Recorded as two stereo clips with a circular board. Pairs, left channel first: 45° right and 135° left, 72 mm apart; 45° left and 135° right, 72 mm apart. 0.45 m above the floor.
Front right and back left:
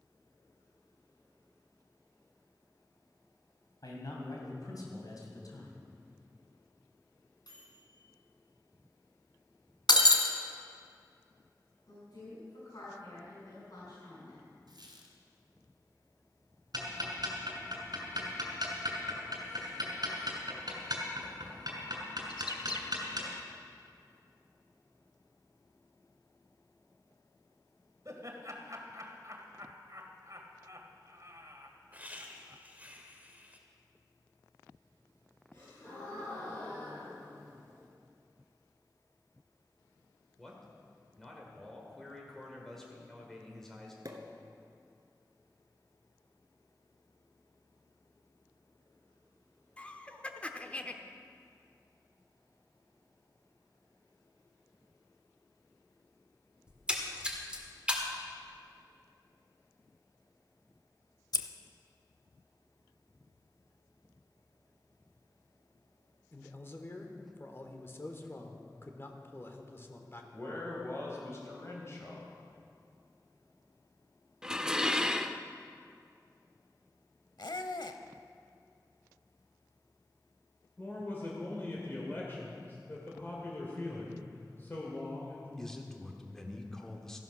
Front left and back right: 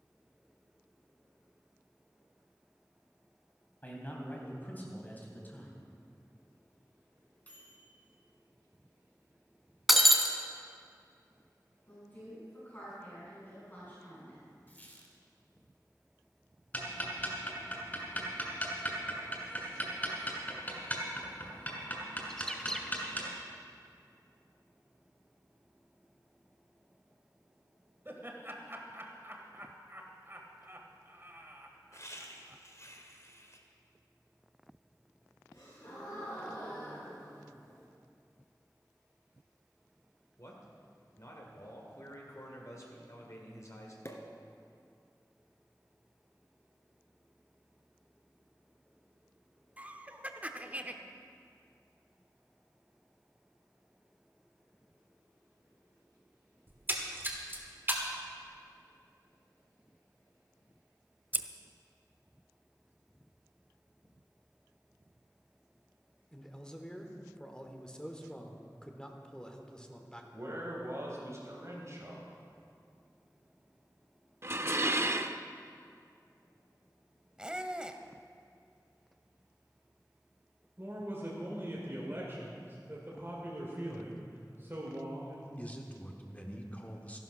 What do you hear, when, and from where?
3.8 s a man speaking: 20° right, 2.5 m
7.5 s a microwave: 25° right, 3 m
9.9 s breaking glass: 45° right, 1.3 m
11.9 s a woman speaking: 15° right, 5 m
14.7 s a squeak: 110° left, 2.5 m
16.7 s ticking: 110° left, 2.5 m
22.3 s a bird: 40° right, 0.8 m
28.1 s laughter: 170° left, 1.7 m
31.9 s laughter: 75° left, 1.7 m
35.5 s a gasp: 5° left, 6.5 m
40.4 s a man speaking: 40° left, 1.8 m
44.0 s a pop: 95° left, 1.3 m
49.8 s laughter: 95° right, 0.8 m
56.7 s a splash: 160° right, 1.6 m
61.3 s scissors: 70° right, 0.6 m
66.3 s a man speaking: 25° right, 1.2 m
70.3 s a man speaking: 95° right, 3 m
74.4 s dishes clattering: 150° right, 0.5 m
77.4 s a squeak: 55° right, 0.7 m
80.8 s a man speaking: 95° right, 1.9 m
85.6 s a man speaking: 25° left, 1.2 m